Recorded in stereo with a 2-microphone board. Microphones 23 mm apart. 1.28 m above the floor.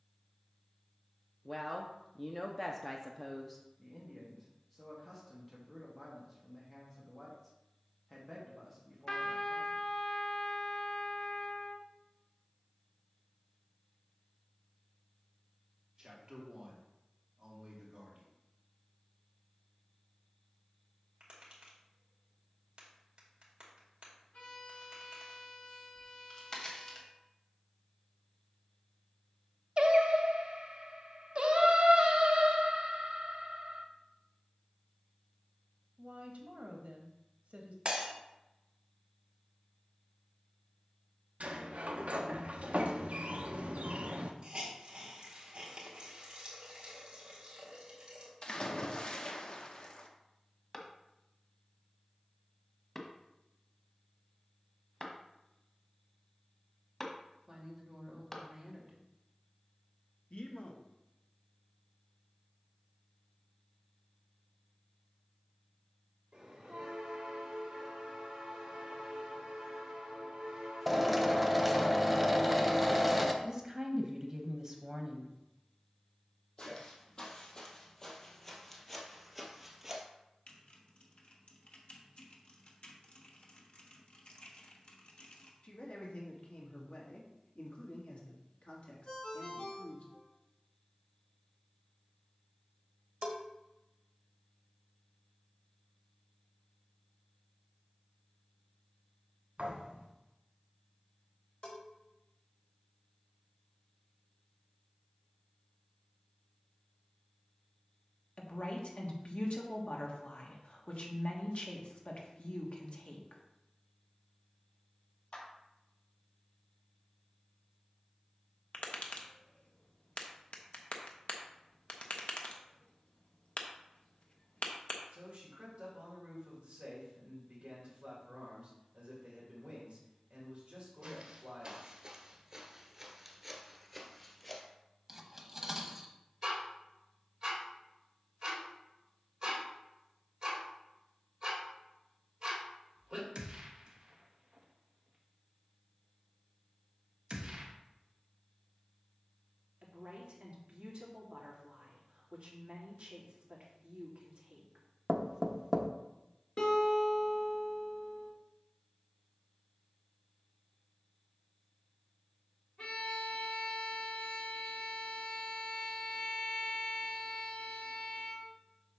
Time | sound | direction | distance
1.4 | a woman speaking | 5° left (ahead or behind) | 0.6 m
3.8 | a man speaking | 10° left (ahead or behind) | 1.5 m
9.1 | a trumpet | 30° left (ahead or behind) | 0.7 m
16.0 | a man speaking | 30° right (ahead or behind) | 3 m
21.2 | tapping | 50° right (ahead or behind) | 2.5 m
24.3 | a violin | 85° left | 3 m
26.0 | a crack | 35° left (ahead or behind) | 1.8 m
29.8 | singing | 45° right (ahead or behind) | 0.7 m
36.0 | a woman speaking | 85° right | 1.3 m
37.9 | breaking glass | 45° right (ahead or behind) | 1.8 m
41.4 | a sliding door | 80° right | 0.7 m
44.4 | a hiss | 40° right (ahead or behind) | 2.5 m
48.4 | a splash | 45° left (ahead or behind) | 0.9 m
50.7 | a clap | 20° left (ahead or behind) | 1.3 m
57.5 | a woman speaking | 15° right (ahead or behind) | 2.5 m
60.3 | a man speaking | 55° left (ahead or behind) | 1.0 m
66.3 | a bell | 50° right (ahead or behind) | 3 m
70.9 | a drill | 5° right (ahead or behind) | 0.7 m
73.4 | a woman speaking | 25° right (ahead or behind) | 0.9 m
76.6 | footsteps | 45° left (ahead or behind) | 2 m
80.5 | typing on a keyboard | 65° left (ahead or behind) | 1.2 m
85.6 | a man speaking | 70° left (ahead or behind) | 2 m
89.1 | a ringtone | 45° left (ahead or behind) | 1.5 m
93.2 | a bell | 45° right (ahead or behind) | 1.3 m
99.6 | a thud | 70° right (ahead or behind) | 2.5 m
101.6 | a bell | 80° left | 4 m
108.4 | a woman speaking | 60° left (ahead or behind) | 1.5 m
115.3 | a clap | 55° left (ahead or behind) | 4 m
118.7 | tapping | 65° left (ahead or behind) | 1.0 m
125.1 | a man speaking | 60° right (ahead or behind) | 2.5 m
131.0 | footsteps | 45° right (ahead or behind) | 1.7 m
135.1 | cutlery clinking | 15° right (ahead or behind) | 0.9 m
136.4 | ticking | 30° right (ahead or behind) | 3 m
143.3 | a gunshot | 45° right (ahead or behind) | 1.2 m
149.8 | a woman speaking | 50° right (ahead or behind) | 2.5 m
155.1 | knocking | 30° right (ahead or behind) | 0.7 m
156.6 | a guitar | 35° left (ahead or behind) | 2.5 m
162.8 | a violin | 65° left (ahead or behind) | 3.5 m